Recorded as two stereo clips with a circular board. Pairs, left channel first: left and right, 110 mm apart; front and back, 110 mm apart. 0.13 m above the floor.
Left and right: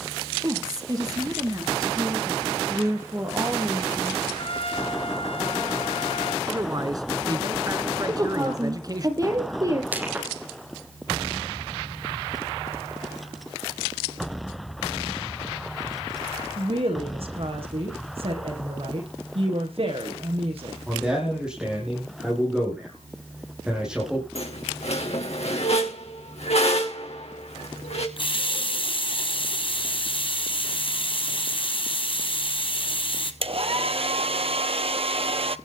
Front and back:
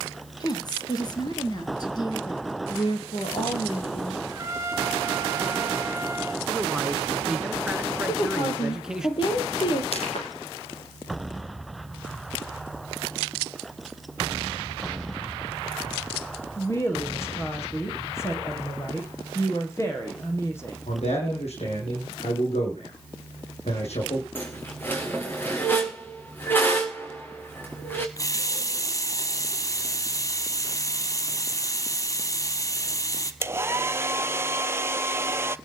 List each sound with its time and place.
0.4 s a woman speaking: 40° right, 3 m
2.7 s a woman speaking: 30° right, 4.5 m
4.3 s a trumpet: 120° left, 4 m
6.5 s a man speaking: 100° right, 1.5 m
8.1 s a woman speaking: 35° right, 3.5 m
9.9 s crushing: 15° right, 5.5 m
16.6 s a woman speaking: 65° right, 6.5 m
20.9 s a man speaking: 5° right, 7.5 m
24.4 s a squeak: 70° left, 4 m
28.2 s a running tap: 55° left, 2.5 m
33.4 s a hair dryer: 115° right, 0.8 m